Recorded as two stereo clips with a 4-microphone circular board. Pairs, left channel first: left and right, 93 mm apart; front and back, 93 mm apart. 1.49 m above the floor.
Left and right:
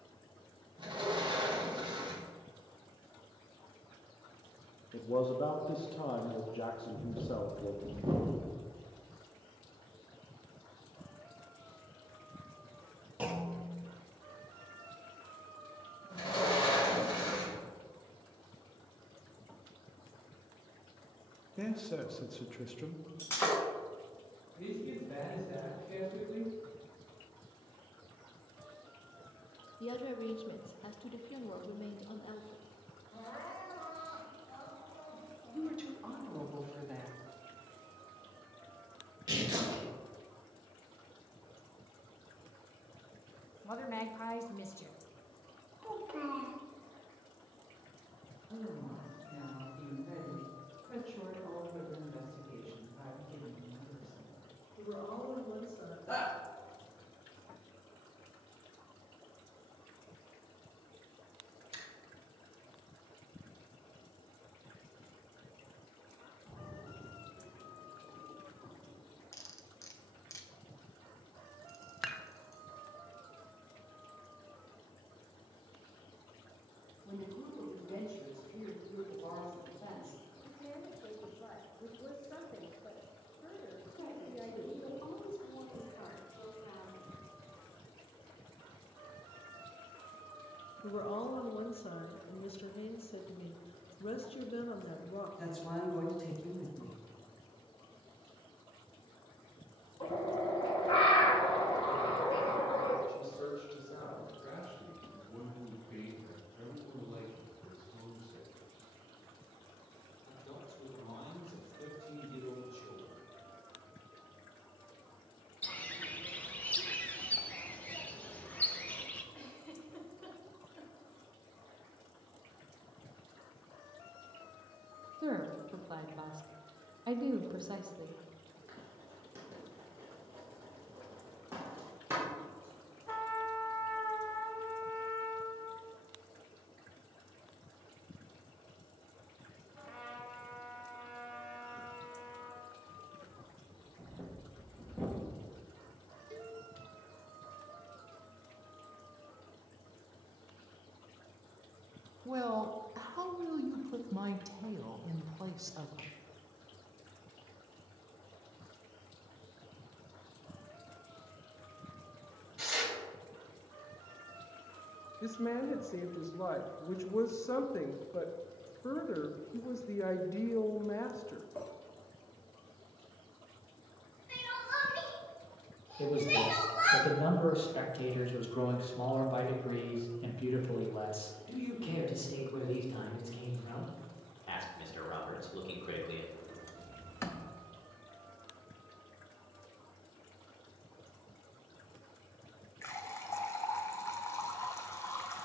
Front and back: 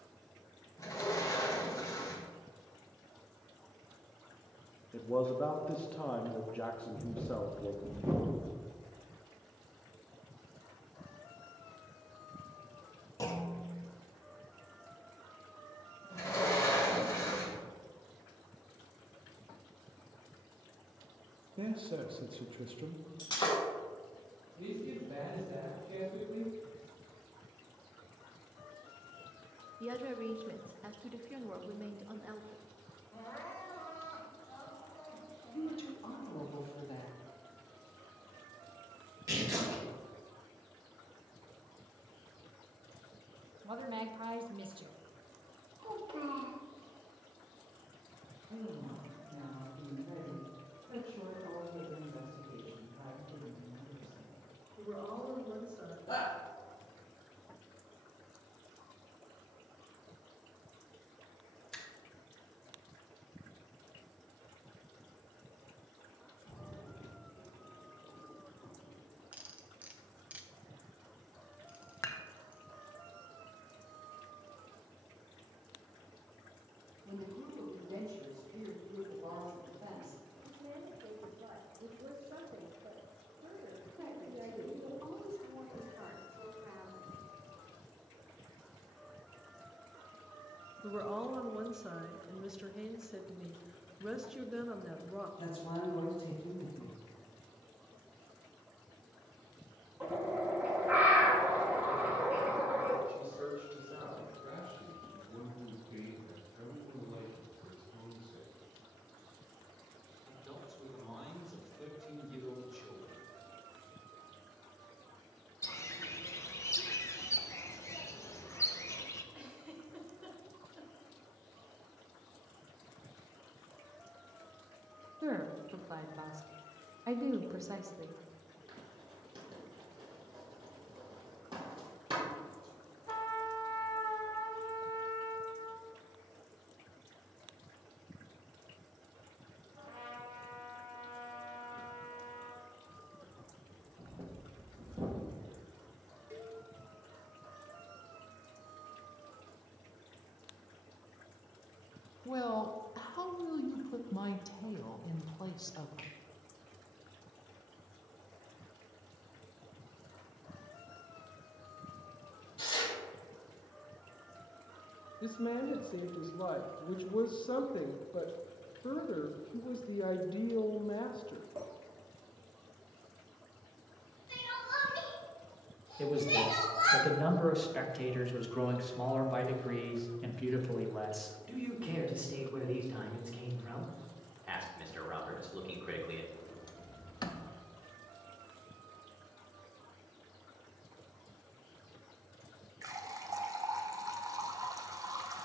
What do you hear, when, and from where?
0.8 s a sliding door: 55° right, 1.2 m
4.9 s a man speaking: 75° left, 0.7 m
6.7 s breathing: 125° right, 1.5 m
13.2 s a clunk: 25° right, 0.9 m
16.1 s a sliding door: 55° left, 1.9 m
21.6 s a man speaking: 175° left, 0.6 m
23.2 s breaking glass: 30° left, 3 m
24.6 s a man speaking: 165° left, 3.5 m
29.8 s a woman speaking: 105° left, 0.7 m
33.1 s crying: 55° left, 1.7 m
35.5 s a woman speaking: 15° right, 1.6 m
39.3 s tearing paper: 130° right, 2.5 m
43.6 s a woman speaking: 155° left, 0.8 m
45.8 s a child speaking: 165° right, 1.6 m
48.5 s a woman speaking: straight behind, 2.5 m
54.8 s a woman speaking: 105° left, 2 m
56.1 s a shout: 25° left, 2 m
61.7 s a finger snap: 85° right, 1.8 m
66.5 s a splash: 15° left, 2.0 m
69.3 s cutlery clinking: 115° left, 0.8 m
72.0 s dishes clattering: straight ahead, 0.6 m
77.0 s a woman speaking: 145° left, 3.5 m
80.4 s a woman speaking: 165° left, 0.9 m
84.0 s a woman speaking: 115° left, 1.8 m
90.8 s a woman speaking: 95° left, 0.8 m
95.4 s a man speaking: 5° left, 3.5 m
100.0 s a bird: 105° left, 1.8 m
103.1 s a woman speaking: 110° left, 2.5 m
104.4 s a man speaking: 170° left, 3.5 m
110.3 s a man speaking: 90° left, 2 m
115.6 s a bird: 30° left, 0.6 m
119.3 s a giggle: 130° left, 1.2 m
125.2 s a woman speaking: 125° right, 0.7 m
128.7 s writing: 155° right, 3.5 m
133.1 s a trumpet: 35° left, 0.9 m
139.7 s a trumpet: 170° right, 1.6 m
143.2 s breathing: 165° left, 1.7 m
146.3 s a cowbell: 120° right, 1.0 m
152.2 s a woman speaking: 40° right, 0.6 m
156.0 s a finger snap: 80° left, 2.5 m
162.6 s tearing paper: 5° right, 2 m
165.2 s a woman speaking: 30° left, 0.6 m
171.6 s a clink: 160° left, 2.5 m
174.3 s crying: 20° left, 3 m
176.0 s a man speaking: 90° left, 1.3 m
181.5 s a man speaking: 105° left, 1.8 m
186.3 s a sliding door: 30° left, 0.6 m
192.8 s a running tap: 140° left, 0.6 m